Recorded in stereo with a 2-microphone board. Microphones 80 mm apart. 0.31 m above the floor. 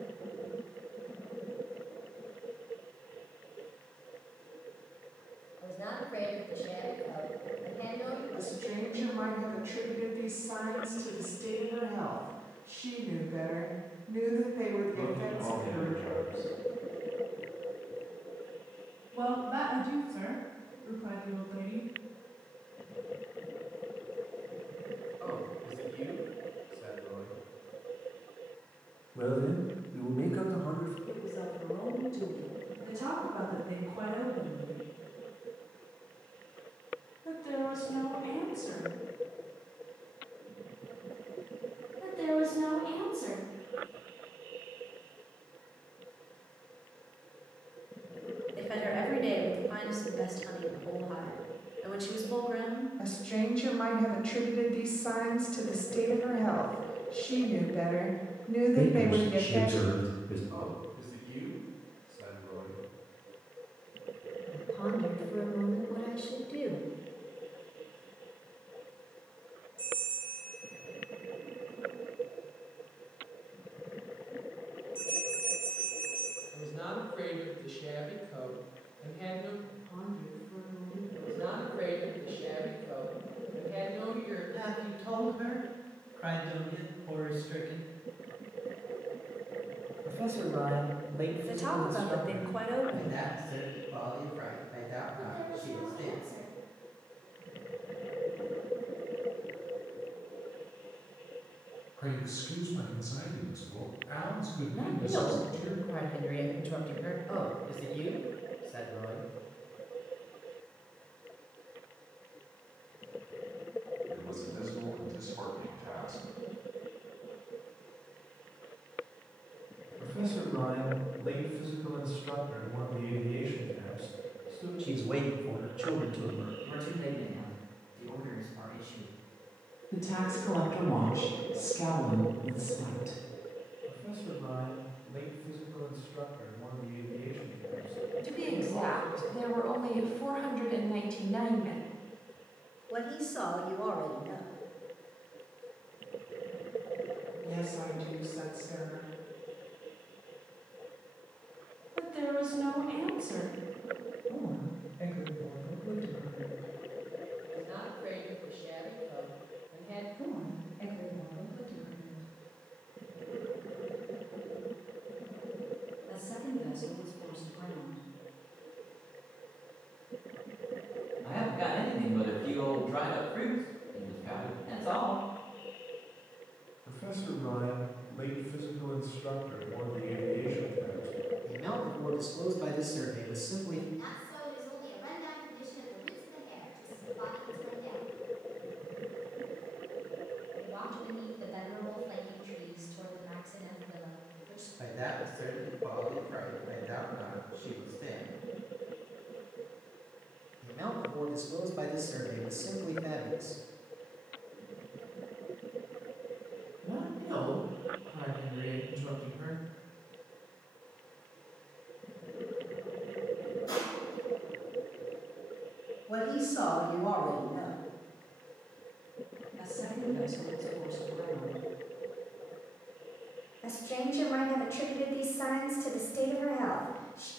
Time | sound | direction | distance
5.6 | a woman speaking | 30° left (ahead or behind) | 1.1 m
8.3 | a woman speaking | 35° right (ahead or behind) | 2 m
14.9 | a man speaking | 30° left (ahead or behind) | 1.6 m
19.1 | a woman speaking | 40° right (ahead or behind) | 1.5 m
25.2 | a man speaking | 10° right (ahead or behind) | 1.1 m
29.1 | a man speaking | 30° left (ahead or behind) | 1.3 m
31.1 | a woman speaking | 40° left (ahead or behind) | 1.3 m
32.8 | a woman speaking | 50° right (ahead or behind) | 3 m
37.2 | a woman speaking | 45° left (ahead or behind) | 2 m
42.0 | a woman speaking | 5° left (ahead or behind) | 1.9 m
48.6 | a woman speaking | centre (ahead or behind) | 1.3 m
53.0 | a woman speaking | 10° left (ahead or behind) | 1.1 m
58.8 | a man speaking | 25° left (ahead or behind) | 0.9 m
60.5 | a man speaking | 60° right (ahead or behind) | 2 m
64.5 | a woman speaking | 10° left (ahead or behind) | 1.0 m
69.8 | a bell | 75° right (ahead or behind) | 3 m
76.5 | a woman speaking | centre (ahead or behind) | 1.6 m
79.6 | a woman speaking | 10° left (ahead or behind) | 2.0 m
81.2 | a woman speaking | 25° right (ahead or behind) | 1.0 m
84.5 | a man speaking | 25° right (ahead or behind) | 2.5 m
90.0 | a man speaking | 35° right (ahead or behind) | 1.1 m
91.5 | a woman speaking | 5° right (ahead or behind) | 0.9 m
92.9 | a man speaking | 40° right (ahead or behind) | 2.5 m
95.2 | a woman speaking | 45° right (ahead or behind) | 1.2 m
102.0 | a man speaking | 50° left (ahead or behind) | 2 m
104.7 | a woman speaking | 15° left (ahead or behind) | 0.9 m
107.3 | a man speaking | 15° left (ahead or behind) | 0.8 m
114.1 | a man speaking | 50° right (ahead or behind) | 2.5 m
120.0 | a man speaking | 10° right (ahead or behind) | 3 m
124.8 | a man speaking | 10° right (ahead or behind) | 1.2 m
126.6 | a man speaking | 55° right (ahead or behind) | 2.5 m
129.9 | a woman speaking | 45° left (ahead or behind) | 1.7 m
133.9 | a man speaking | 20° right (ahead or behind) | 2 m
138.2 | a woman speaking | 10° left (ahead or behind) | 1.4 m
142.9 | a woman speaking | 10° left (ahead or behind) | 0.9 m
147.4 | a woman speaking | 25° right (ahead or behind) | 1.7 m
151.9 | a woman speaking | 15° right (ahead or behind) | 1.8 m
154.3 | a woman speaking | 30° left (ahead or behind) | 1.3 m
157.5 | a woman speaking | 25° right (ahead or behind) | 1.1 m
160.2 | a woman speaking | 30° left (ahead or behind) | 1.5 m
166.1 | a woman speaking | 25° left (ahead or behind) | 2.5 m
171.2 | a man speaking | 20° left (ahead or behind) | 1.6 m
176.9 | a man speaking | 35° left (ahead or behind) | 1.4 m
181.5 | a man speaking | centre (ahead or behind) | 2.5 m
184.0 | a woman speaking | 50° left (ahead or behind) | 2.5 m
190.6 | a woman speaking | 45° right (ahead or behind) | 2 m
194.8 | a man speaking | 35° right (ahead or behind) | 1.9 m
200.6 | a man speaking | 35° right (ahead or behind) | 1.1 m
206.8 | a woman speaking | 60° right (ahead or behind) | 2.5 m
213.7 | crushing | 50° left (ahead or behind) | 1.5 m
216.1 | a woman speaking | 50° left (ahead or behind) | 1.8 m
219.6 | a woman speaking | 50° right (ahead or behind) | 1.9 m
223.6 | a woman speaking | 35° left (ahead or behind) | 1.3 m